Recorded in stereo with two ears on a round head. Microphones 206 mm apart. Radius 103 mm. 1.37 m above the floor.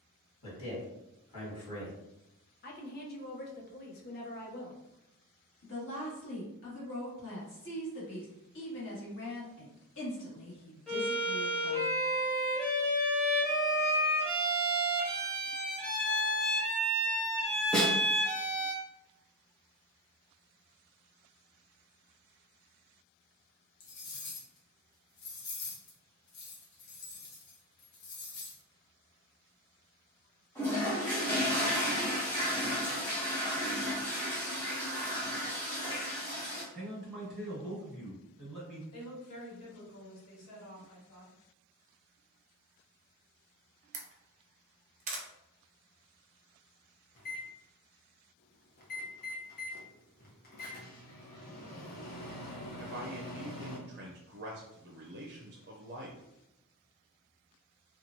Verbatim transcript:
But Dick, I'm afraid. I can hand you over to the police whenever I will. The last leaf of the row of plants seized the beast even as he ran, and instantly he disappeared from it. Tail, both of you, and let me... They look very biblical as they set off, I thought. Have I indeed transgressed the relations of light?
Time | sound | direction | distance
0.4 | a man speaking | 80° left | 1.6 m
2.6 | a woman speaking | 45° left (ahead or behind) | 0.7 m
5.6 | a woman speaking | 60° left (ahead or behind) | 1.5 m
10.9 | a violin | 5° left (ahead or behind) | 1.2 m
17.7 | a snare drum | 5° left (ahead or behind) | 1.0 m
23.8 | cutlery clinking | 50° left (ahead or behind) | 0.7 m
30.6 | a toilet flushing | 10° left (ahead or behind) | 1.2 m
36.7 | a man speaking | 5° left (ahead or behind) | 1.6 m
38.9 | a woman speaking | 70° left (ahead or behind) | 1.6 m
43.9 | a camera shutter | 35° right (ahead or behind) | 0.6 m
47.1 | a microwave | 45° left (ahead or behind) | 0.8 m
52.8 | a man speaking | 45° right (ahead or behind) | 0.5 m